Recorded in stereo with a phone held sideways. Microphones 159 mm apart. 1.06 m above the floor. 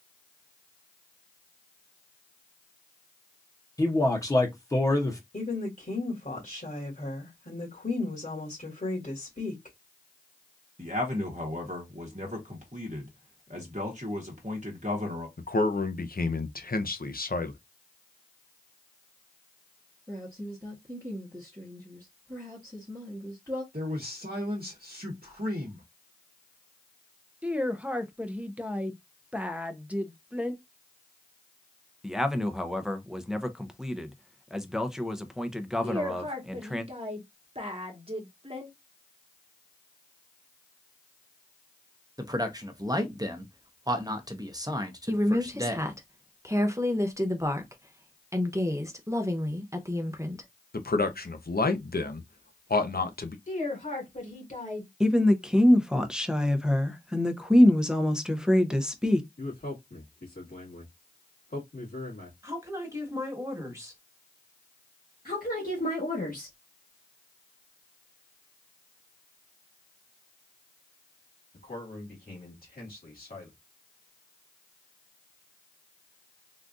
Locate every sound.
3.8 s a man speaking: 20° left (ahead or behind), 0.8 m
5.3 s a woman speaking: 65° left (ahead or behind), 1.9 m
10.8 s a man speaking: 50° right (ahead or behind), 0.9 m
15.4 s a man speaking: 70° left (ahead or behind), 0.6 m
20.1 s a woman speaking: 20° right (ahead or behind), 1.0 m
23.7 s a man speaking: 70° right (ahead or behind), 0.9 m
27.4 s a woman speaking: 10° right (ahead or behind), 0.5 m
32.0 s a man speaking: 5° right (ahead or behind), 0.5 m
35.8 s a woman speaking: 40° right (ahead or behind), 1.1 m
42.2 s a man speaking: 25° right (ahead or behind), 0.6 m
45.1 s a woman speaking: 20° right (ahead or behind), 0.7 m
50.7 s a man speaking: 75° left (ahead or behind), 0.6 m
53.5 s a woman speaking: 55° left (ahead or behind), 2.0 m
55.0 s a woman speaking: 5° right (ahead or behind), 0.6 m
59.4 s a man speaking: 80° left, 1.8 m
62.4 s a woman speaking: 20° right (ahead or behind), 1.3 m
65.2 s a woman speaking: 60° left (ahead or behind), 1.2 m
71.5 s a man speaking: 70° left (ahead or behind), 1.8 m